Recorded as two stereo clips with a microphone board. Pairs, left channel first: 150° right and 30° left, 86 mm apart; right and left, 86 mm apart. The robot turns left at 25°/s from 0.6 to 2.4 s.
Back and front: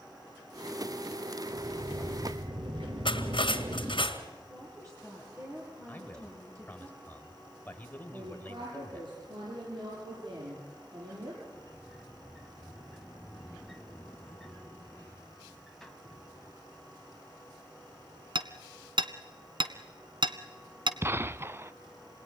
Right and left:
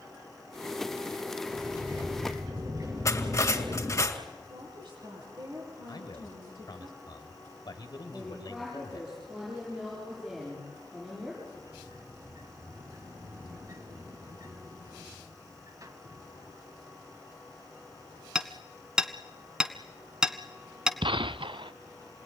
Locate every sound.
1.5 s a sliding door: 65° left, 4.5 m; by 4.0 s 45° left, 4.5 m
3.0 s cutlery clinking: 140° right, 2 m
4.5 s a woman speaking: 80° left, 8.5 m
5.9 s a man speaking: 85° right, 1.7 m
8.1 s a woman speaking: 10° left, 8.5 m
11.5 s a sliding door: 125° left, 2.5 m
18.4 s hammering: 10° left, 1.4 m
21.0 s a gunshot: 90° left, 0.5 m